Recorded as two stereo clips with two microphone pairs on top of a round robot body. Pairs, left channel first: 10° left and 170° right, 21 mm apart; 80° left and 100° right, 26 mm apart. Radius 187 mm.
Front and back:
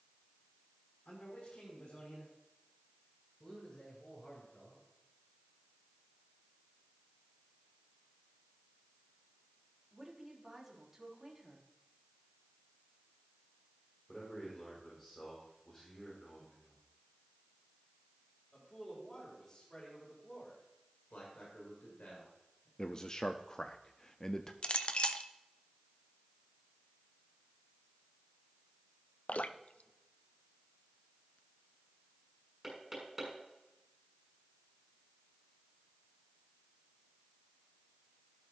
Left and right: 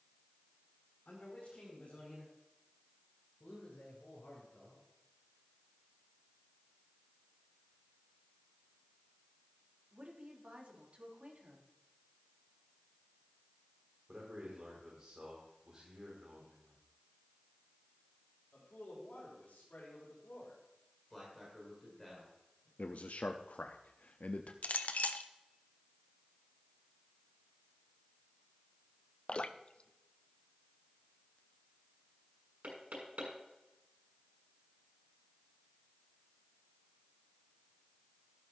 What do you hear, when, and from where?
1.1 s a man speaking: 35° left, 5.5 m
3.4 s a man speaking: 70° left, 7 m
9.9 s a woman speaking: 95° right, 4.5 m
14.1 s a man speaking: 55° right, 4.5 m
18.5 s a man speaking: 70° left, 5 m
21.1 s a man speaking: 5° right, 5.5 m
22.8 s a man speaking: 75° left, 0.8 m
24.6 s a clink: 55° left, 0.9 m
29.3 s dripping: 25° left, 0.7 m
32.6 s knocking: 95° right, 7 m